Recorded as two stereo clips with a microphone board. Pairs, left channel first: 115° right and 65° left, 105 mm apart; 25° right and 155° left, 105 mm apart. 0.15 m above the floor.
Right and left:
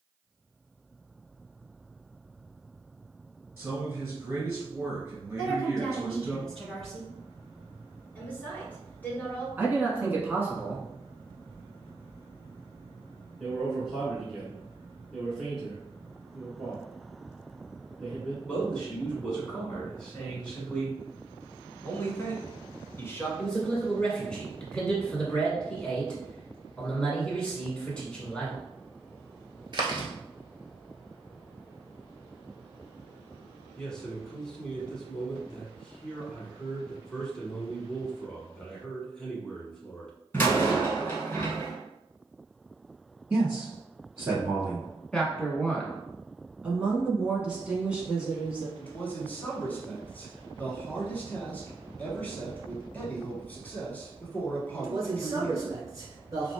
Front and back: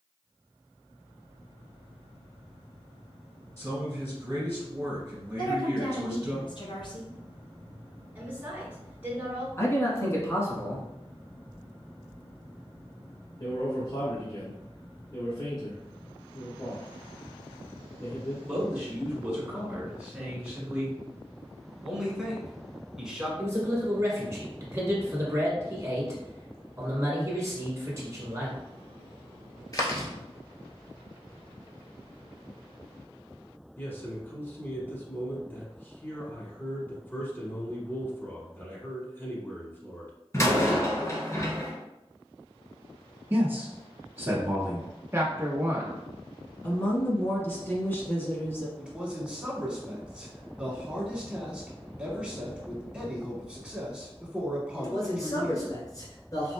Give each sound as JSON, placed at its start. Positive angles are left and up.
{"t": 3.6, "sound": "a man speaking", "azimuth_deg": 120, "distance_m": 1.8}
{"t": 5.4, "sound": "a woman speaking", "azimuth_deg": -30, "distance_m": 1.7}
{"t": 8.2, "sound": "a woman speaking", "azimuth_deg": -160, "distance_m": 1.4}
{"t": 9.6, "sound": "a man speaking", "azimuth_deg": 15, "distance_m": 1.2}
{"t": 13.4, "sound": "a man speaking", "azimuth_deg": -20, "distance_m": 1.3}
{"t": 18.4, "sound": "a man speaking", "azimuth_deg": -170, "distance_m": 1.7}
{"t": 21.8, "sound": "a man speaking", "azimuth_deg": -125, "distance_m": 1.2}
{"t": 23.4, "sound": "a man speaking", "azimuth_deg": 175, "distance_m": 1.3}
{"t": 29.7, "sound": "chewing", "azimuth_deg": 30, "distance_m": 0.8}
{"t": 33.8, "sound": "a man speaking", "azimuth_deg": -40, "distance_m": 1.0}
{"t": 40.3, "sound": "a door slam", "azimuth_deg": -55, "distance_m": 1.4}
{"t": 43.3, "sound": "a man speaking", "azimuth_deg": 115, "distance_m": 1.2}
{"t": 45.1, "sound": "a man speaking", "azimuth_deg": 170, "distance_m": 1.1}
{"t": 46.6, "sound": "a woman speaking", "azimuth_deg": 5, "distance_m": 1.1}
{"t": 48.8, "sound": "a man speaking", "azimuth_deg": -145, "distance_m": 1.0}
{"t": 54.8, "sound": "a man speaking", "azimuth_deg": 20, "distance_m": 1.7}